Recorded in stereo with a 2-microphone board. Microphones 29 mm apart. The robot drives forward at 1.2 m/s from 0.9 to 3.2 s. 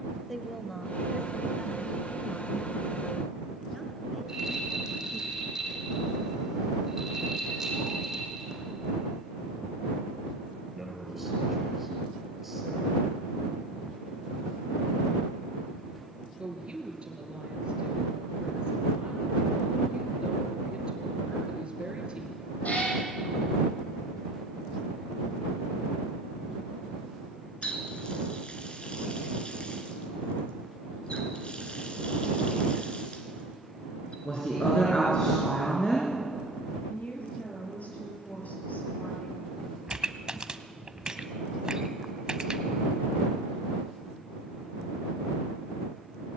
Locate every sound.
0.3 s a woman speaking: 5° left (ahead or behind), 1.1 m; by 5.3 s centre (ahead or behind), 3.5 m
4.3 s a rattle: 10° right (ahead or behind), 6 m
10.7 s a man speaking: 10° right (ahead or behind), 7 m
16.4 s a woman speaking: 30° right (ahead or behind), 4.5 m
22.6 s a cat meowing: 65° left (ahead or behind), 7 m
27.6 s a running tap: 45° left (ahead or behind), 2.5 m
34.2 s a woman speaking: 40° left (ahead or behind), 4 m
36.9 s a woman speaking: 65° left (ahead or behind), 6.5 m
39.9 s a pop: 25° right (ahead or behind), 1.0 m